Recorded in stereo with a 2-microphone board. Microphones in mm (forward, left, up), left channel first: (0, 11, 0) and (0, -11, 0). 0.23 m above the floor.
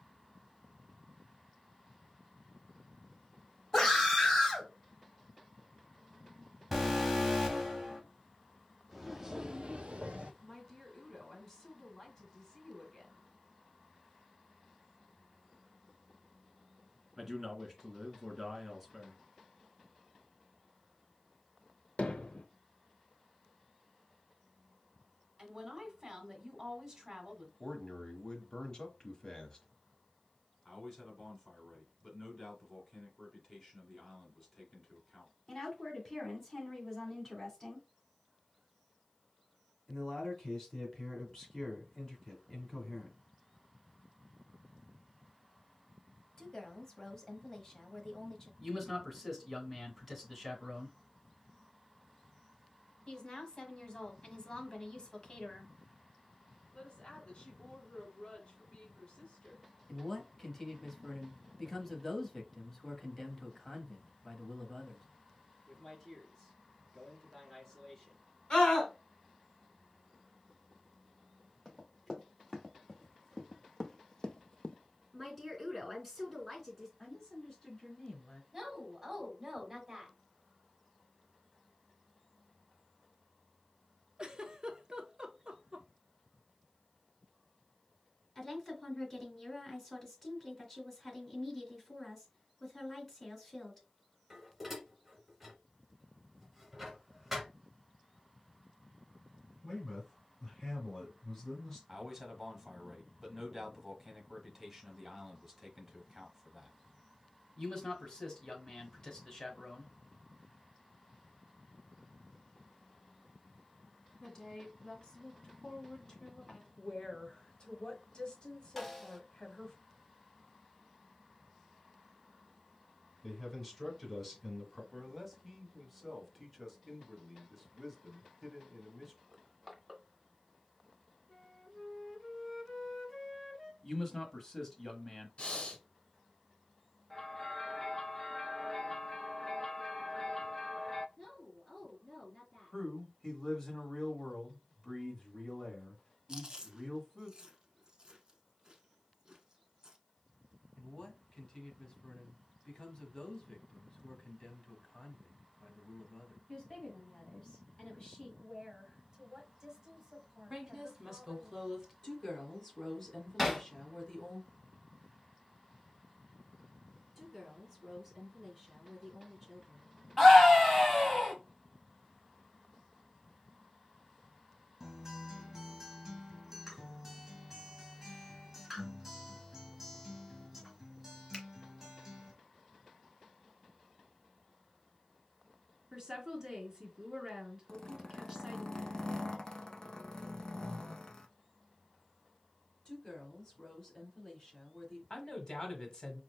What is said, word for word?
My dear Udo, I'm so delighted to see you again. I do not wish to live or die elsewhere. And when I found that you always traveled with... Ordinary wood burns up too fast. I always had a bonfire ready, but no doubt the volcanic reputation of the island was taken into account. In outward appearance, Henry was uninteresting. In the latter case, they appear obscure, intricate, incoherent. Two girls, Rose and Felicia, were the only children. You must not persist, young man, protested the chaperone. He is now seven years old, and has long been a useful caterer. Let us add that she bore her a grudge for being her sister. And what, continued Miss Vernon, becomes of those victims who are condemned to a convent by the will of others? With my tears, go into thine isolation. Ah! My dear Udo, I'm so delighted to... I misunderstood your name, what? No! Oh, no, not that. At length, upon her getting nearer, I saw distinctly that she was heading immediately for us, with her light sails filled. Weymouth, the hamlet, was then the... I always had a bonfire ready, but no doubt the volcanic reputation of the island was taken into account for that. You must not persist, young man, protested the chaperone. The day Lux looked forward to, where, to what distance apart had her... They have instructed us in the proper... Unless he himself teach us inwardly this wisdom hidden in a mystery. You must not persist, young man. No, oh, no, not that. True, he lives in a real world, breathes real air, eats real food. And what, continued Miss Vernon, becomes of those victims who are condemned to a convent by the will of others? He was bigger than the others, and it was she. Where? To what distance apart? Frankness must go clothed. Two girls, Rose and Felicia, were the only... Two girls, Rose and Felicia, were the only children. Ah! For several days he flew around, hoping to catch sight of them. Two girls, Rose and Felicia, were the... I've no doubt of it, said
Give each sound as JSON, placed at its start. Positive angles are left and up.
{"t": 3.7, "sound": "a scream", "side_deg": 15, "distance_m": 1.9}
{"t": 6.7, "sound": "an alarm", "side_deg": -5, "distance_m": 2.5}
{"t": 8.9, "sound": "footsteps", "side_deg": 0, "distance_m": 0.8}
{"t": 10.4, "sound": "a woman speaking", "side_deg": 10, "distance_m": 2.0}
{"t": 17.2, "sound": "a man speaking", "side_deg": 0, "distance_m": 2.5}
{"t": 22.0, "sound": "hammering", "side_deg": 80, "distance_m": 0.9}
{"t": 25.4, "sound": "a woman speaking", "side_deg": -25, "distance_m": 1.6}
{"t": 27.6, "sound": "a man speaking", "side_deg": 30, "distance_m": 1.2}
{"t": 30.6, "sound": "a man speaking", "side_deg": 15, "distance_m": 2.0}
{"t": 35.5, "sound": "a woman speaking", "side_deg": 15, "distance_m": 2.0}
{"t": 39.9, "sound": "a man speaking", "side_deg": 20, "distance_m": 2.0}
{"t": 46.4, "sound": "a woman speaking", "side_deg": 20, "distance_m": 1.0}
{"t": 48.6, "sound": "a man speaking", "side_deg": 0, "distance_m": 1.9}
{"t": 53.1, "sound": "a woman speaking", "side_deg": 40, "distance_m": 1.2}
{"t": 56.7, "sound": "a woman speaking", "side_deg": 40, "distance_m": 1.2}
{"t": 59.9, "sound": "a man speaking", "side_deg": 15, "distance_m": 0.9}
{"t": 65.7, "sound": "a man speaking", "side_deg": 5, "distance_m": 2.5}
{"t": 68.5, "sound": "a scream", "side_deg": 25, "distance_m": 1.5}
{"t": 71.7, "sound": "running footsteps", "side_deg": 10, "distance_m": 2.0}
{"t": 75.1, "sound": "a woman speaking", "side_deg": 0, "distance_m": 3.0}
{"t": 77.0, "sound": "a woman speaking", "side_deg": 20, "distance_m": 2.0}
{"t": 78.5, "sound": "a woman speaking", "side_deg": -20, "distance_m": 1.9}
{"t": 84.2, "sound": "a giggle", "side_deg": -40, "distance_m": 0.8}
{"t": 88.3, "sound": "a woman speaking", "side_deg": 10, "distance_m": 2.0}
{"t": 94.3, "sound": "dishes clattering", "side_deg": -5, "distance_m": 1.5}
{"t": 99.6, "sound": "a man speaking", "side_deg": 5, "distance_m": 2.0}
{"t": 101.9, "sound": "a man speaking", "side_deg": -15, "distance_m": 1.4}
{"t": 107.6, "sound": "a man speaking", "side_deg": 30, "distance_m": 1.6}
{"t": 114.2, "sound": "a woman speaking", "side_deg": 30, "distance_m": 2.5}
{"t": 116.8, "sound": "a woman speaking", "side_deg": 35, "distance_m": 1.3}
{"t": 118.8, "sound": "a snare drum", "side_deg": 10, "distance_m": 0.9}
{"t": 123.2, "sound": "a man speaking", "side_deg": 5, "distance_m": 1.9}
{"t": 124.9, "sound": "a man speaking", "side_deg": -10, "distance_m": 0.9}
{"t": 129.3, "sound": "crushing", "side_deg": -10, "distance_m": 1.5}
{"t": 131.3, "sound": "a flute", "side_deg": 5, "distance_m": 0.7}
{"t": 133.8, "sound": "a man speaking", "side_deg": 10, "distance_m": 1.0}
{"t": 135.4, "sound": "breathing", "side_deg": 50, "distance_m": 1.1}
{"t": 137.1, "sound": "a bell", "side_deg": 15, "distance_m": 0.6}
{"t": 141.2, "sound": "a woman speaking", "side_deg": 30, "distance_m": 3.0}
{"t": 142.7, "sound": "a man speaking", "side_deg": 10, "distance_m": 1.4}
{"t": 146.3, "sound": "chewing", "side_deg": -35, "distance_m": 0.8}
{"t": 150.8, "sound": "a man speaking", "side_deg": 35, "distance_m": 1.2}
{"t": 156.5, "sound": "a woman speaking", "side_deg": 35, "distance_m": 1.7}
{"t": 158.4, "sound": "a woman speaking", "side_deg": -35, "distance_m": 1.2}
{"t": 160.5, "sound": "a woman speaking", "side_deg": -25, "distance_m": 1.7}
{"t": 162.0, "sound": "a woman speaking", "side_deg": 20, "distance_m": 2.5}
{"t": 163.4, "sound": "hammering", "side_deg": 0, "distance_m": 1.2}
{"t": 167.2, "sound": "a woman speaking", "side_deg": 0, "distance_m": 2.5}
{"t": 170.2, "sound": "a scream", "side_deg": 10, "distance_m": 1.3}
{"t": 174.8, "sound": "a guitar", "side_deg": -5, "distance_m": 1.9}
{"t": 181.3, "sound": "a finger snap", "side_deg": 20, "distance_m": 1.3}
{"t": 185.9, "sound": "a woman speaking", "side_deg": -35, "distance_m": 1.7}
{"t": 187.7, "sound": "a zipper", "side_deg": 35, "distance_m": 0.6}
{"t": 192.8, "sound": "a woman speaking", "side_deg": 25, "distance_m": 2.0}
{"t": 195.1, "sound": "a man speaking", "side_deg": 30, "distance_m": 1.2}